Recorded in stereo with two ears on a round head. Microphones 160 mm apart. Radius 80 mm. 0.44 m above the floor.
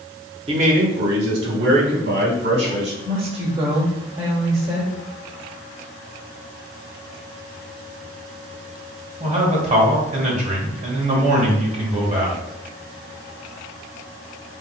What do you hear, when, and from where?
0.5 s a man speaking: 30° right (ahead or behind), 0.8 m; by 2.9 s 75° right (ahead or behind), 3.5 m
3.0 s a woman speaking: 30° right (ahead or behind), 1.2 m
9.2 s a man speaking: 40° right (ahead or behind), 1.6 m